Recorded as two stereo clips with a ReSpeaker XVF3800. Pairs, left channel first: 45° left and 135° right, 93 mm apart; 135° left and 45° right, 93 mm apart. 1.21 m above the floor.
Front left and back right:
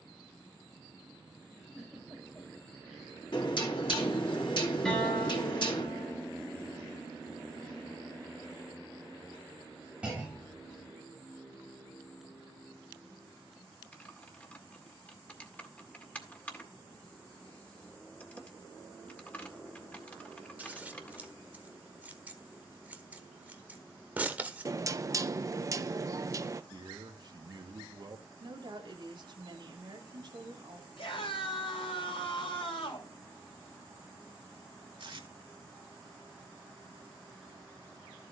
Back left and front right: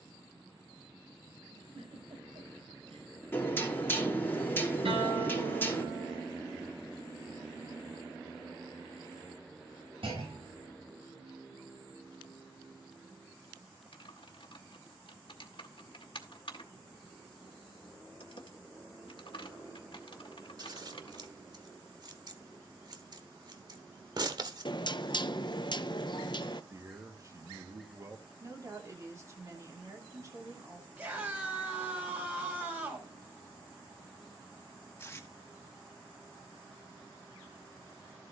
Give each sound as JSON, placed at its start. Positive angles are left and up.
{"t": 1.5, "sound": "a giggle", "azimuth_deg": -50, "distance_m": 6.5}
{"t": 3.3, "sound": "knocking", "azimuth_deg": 70, "distance_m": 3.0}
{"t": 4.8, "sound": "a guitar", "azimuth_deg": -40, "distance_m": 6.5}
{"t": 10.0, "sound": "a clunk", "azimuth_deg": -55, "distance_m": 7.0}
{"t": 13.9, "sound": "typing on a keyboard", "azimuth_deg": 120, "distance_m": 1.7}
{"t": 20.6, "sound": "scissors", "azimuth_deg": -65, "distance_m": 1.3}
{"t": 24.6, "sound": "knocking", "azimuth_deg": 170, "distance_m": 0.6}
{"t": 26.7, "sound": "a man speaking", "azimuth_deg": -100, "distance_m": 1.5}
{"t": 28.4, "sound": "a woman speaking", "azimuth_deg": -100, "distance_m": 2.5}
{"t": 31.0, "sound": "a scream", "azimuth_deg": 20, "distance_m": 4.5}
{"t": 35.0, "sound": "tape being pulled", "azimuth_deg": -160, "distance_m": 1.8}